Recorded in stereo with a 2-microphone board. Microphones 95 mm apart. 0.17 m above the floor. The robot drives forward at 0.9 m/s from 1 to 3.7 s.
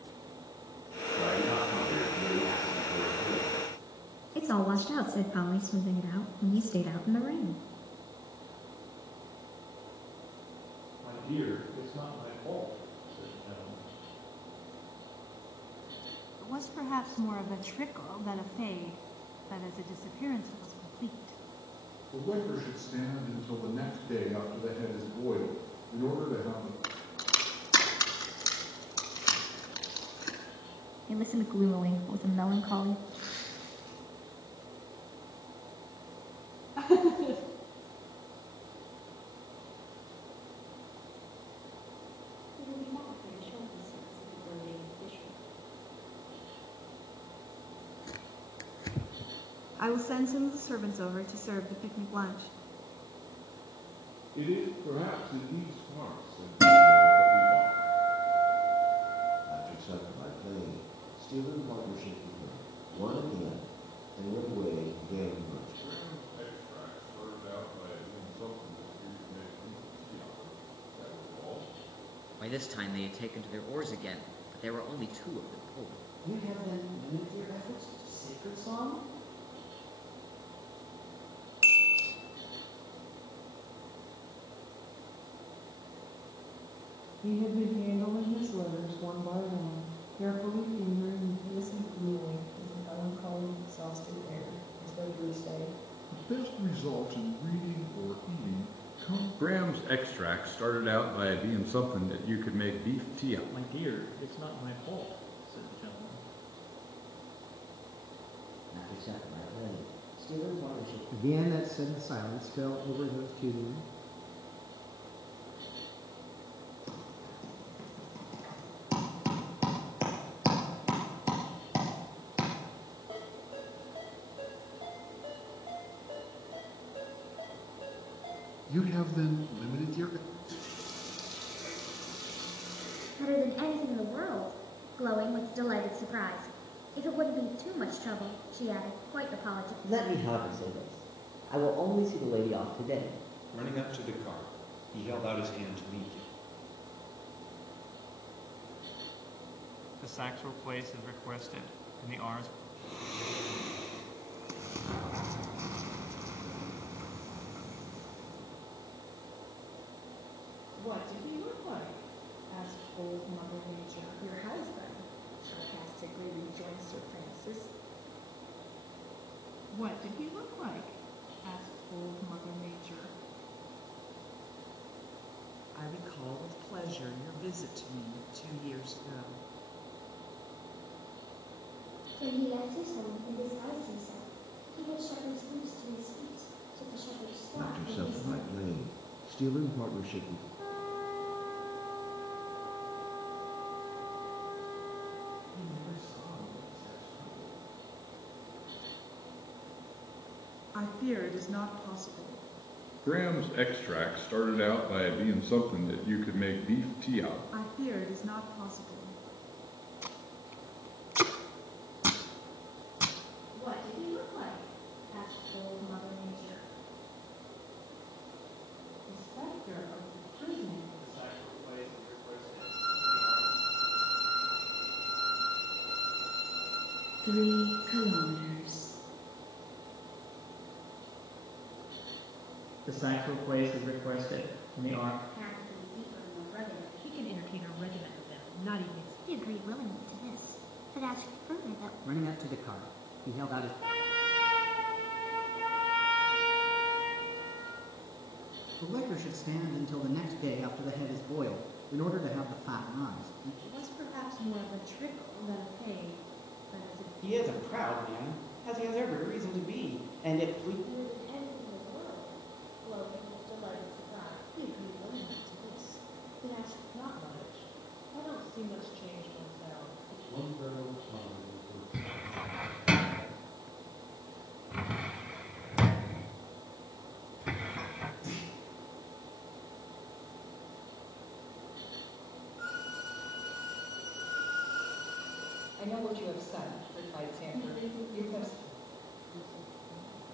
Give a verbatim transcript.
It's all washed out, said Polly, smoothing it out, and you stayed out in the rain. My dear, it's not my fault, said Ellen. It was perhaps more of a trickle than a fade, that is, a disappearance was complete. The wiper should stand until the next day after the head is boiled, in order to have a... He listened gloomily, with a melancholy... I will send some of the servants over to serve the picnic lunch. It is perhaps an east part, said After supper, I played still in partnership with her, won again, and went away very much. Extracts served out by a consultant that was all. By this time they had taken to their oars again, but there were only two of them pulling. You have then limited your efforts to sacred song? He had been handling his letters one by one, carefully fingering and listening gloomily with a melancholy, exhausted air, as though he would say, the best results in reading or eating come. Graham's extract started out by being something that you could make beef tea out. My dear, it's not my fault, said the gentleman. After supper, I played still in partnership. Again, that sudden silence fell over those two. You have then limited your... Better than anything in the world, glowing with delighted surprise. If it wouldn't be too much trouble, she added, quite apologetic. Let me have it say this. I will only see the lady off today. Running up to the car, he held out his hand to meet you. The sacks were placed as requested, and the arms... What did he look like? Asked old Mother Nature. Your husband, sarcastically rejoined Sir Francis. What did he look like? Asked old Mother Nature. I recall with pleasure your visit to me two years ago. When he left his home and disguised himself, he put shepherd's boots to his feet, took the shepherd's staff in his hand. After supper, I played, still in partnership with I fear it is not possible. Graham's extract started out by being something that you could make beef tea out. I fear it is not possible. What did he look like? Asked old Mother Nature. The spectre of the prison. The sacrifice of your president. Three kilometers. The sacks were placed as requested, and the arm... He can entertain a regiment of them, not even... He agreed willingly to this, but asked further that... Running up to the car, he held out his... The liquor should stand until the next day after the head is boiled, in order to have the fat rise. It was perhaps more of a trickle than a fade, but as it... He is a proud man, as he has every reason to be, and if we... He agreed willingly to this, but asked not much. I don't see much change myself. One barrel I know what you have said, replied Sanford. You have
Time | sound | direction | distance
1.2 | a man speaking | 45° right (ahead or behind) | 8.5 m
4.3 | a woman speaking | 25° left (ahead or behind) | 2 m
11.0 | a man speaking | 55° right (ahead or behind) | 7.5 m
16.4 | a woman speaking | 25° left (ahead or behind) | 1.1 m
22.1 | a man speaking | centre (ahead or behind) | 8.5 m
26.8 | a crack | 40° left (ahead or behind) | 2.5 m
31.1 | a woman speaking | 20° right (ahead or behind) | 1.2 m
33.1 | crushing | 55° right (ahead or behind) | 7.5 m
36.8 | laughter | 5° left (ahead or behind) | 1.4 m
42.6 | a woman speaking | centre (ahead or behind) | 5.5 m
48.1 | tearing paper | 45° left (ahead or behind) | 0.7 m
49.8 | a woman speaking | 25° right (ahead or behind) | 1.4 m
54.4 | a man speaking | 65° right (ahead or behind) | 2.5 m
56.6 | a guitar | 35° right (ahead or behind) | 2 m
59.5 | a man speaking | 50° right (ahead or behind) | 7 m
65.8 | a man speaking | 30° right (ahead or behind) | 7 m
72.4 | a man speaking | 5° right (ahead or behind) | 1.8 m
76.2 | a man speaking | 65° right (ahead or behind) | 4 m
81.6 | a chime | 30° right (ahead or behind) | 0.8 m
87.2 | a woman speaking | 15° right (ahead or behind) | 4.5 m
91.4 | a woman speaking | 5° left (ahead or behind) | 5.5 m
96.1 | a man speaking | 25° left (ahead or behind) | 2.5 m
99.4 | a man speaking | 25° right (ahead or behind) | 2.0 m
103.5 | a man speaking | 35° left (ahead or behind) | 2 m
108.7 | a man speaking | 55° right (ahead or behind) | 3.5 m
111.1 | a man speaking | 40° right (ahead or behind) | 1.3 m
116.9 | typing on a keyboard | 30° right (ahead or behind) | 3.5 m
123.1 | a ringtone | 75° right (ahead or behind) | 6 m
128.7 | a man speaking | 10° left (ahead or behind) | 2 m
130.3 | a running tap | centre (ahead or behind) | 4.5 m
133.2 | a woman speaking | 35° right (ahead or behind) | 2.5 m
139.8 | a man speaking | 35° right (ahead or behind) | 3.5 m
143.5 | a man speaking | 5° left (ahead or behind) | 5 m
150.0 | a man speaking | 5° right (ahead or behind) | 1.0 m
152.8 | snoring | centre (ahead or behind) | 6 m
154.1 | an explosion | 35° right (ahead or behind) | 1.1 m
160.8 | a woman speaking | 45° right (ahead or behind) | 4.5 m
164.2 | a woman speaking | 45° right (ahead or behind) | 3 m
169.7 | a woman speaking | 10° right (ahead or behind) | 1.5 m
175.8 | a woman speaking | 5° left (ahead or behind) | 2.5 m
182.2 | a woman speaking | 75° right (ahead or behind) | 7 m
187.6 | a man speaking | centre (ahead or behind) | 1.9 m
190.6 | a flute | 50° right (ahead or behind) | 4.5 m
195.5 | a man speaking | 35° right (ahead or behind) | 5.5 m
200.7 | a woman speaking | 5° right (ahead or behind) | 2.5 m
203.1 | a man speaking | 15° left (ahead or behind) | 2.5 m
207.5 | a woman speaking | 25° right (ahead or behind) | 2 m
210.0 | tape being pulled | 25° right (ahead or behind) | 1.0 m
213.6 | a woman speaking | 55° right (ahead or behind) | 6.5 m
219.1 | a woman speaking | 20° right (ahead or behind) | 7.5 m
221.0 | a man speaking | 80° right | 8.5 m
222.6 | a violin | 40° right (ahead or behind) | 5.5 m
227.2 | a woman speaking | 20° right (ahead or behind) | 2.5 m
232.9 | a man speaking | 45° right (ahead or behind) | 2 m
235.2 | a woman speaking | 20° right (ahead or behind) | 9.5 m
237.0 | a woman speaking | 25° left (ahead or behind) | 2 m
239.3 | a woman speaking | 20° right (ahead or behind) | 1.6 m
242.1 | a man speaking | 40° right (ahead or behind) | 1.2 m
243.8 | a trumpet | 70° right (ahead or behind) | 3 m
248.8 | a man speaking | 40° right (ahead or behind) | 2 m
253.6 | a woman speaking | 45° right (ahead or behind) | 3.5 m
257.2 | a man speaking | 5° right (ahead or behind) | 5 m
260.9 | a woman speaking | 60° right (ahead or behind) | 5 m
264.6 | a woman speaking | 55° right (ahead or behind) | 3.5 m
266.9 | a woman speaking | 5° left (ahead or behind) | 7 m
270.3 | a man speaking | 45° right (ahead or behind) | 7.5 m
271.9 | a cupboard door | 10° right (ahead or behind) | 0.9 m
278.2 | a clunk | 35° right (ahead or behind) | 7.5 m
282.6 | a violin | 5° right (ahead or behind) | 4.5 m
285.8 | a woman speaking | centre (ahead or behind) | 6.5 m
287.5 | a woman speaking | 60° right (ahead or behind) | 6 m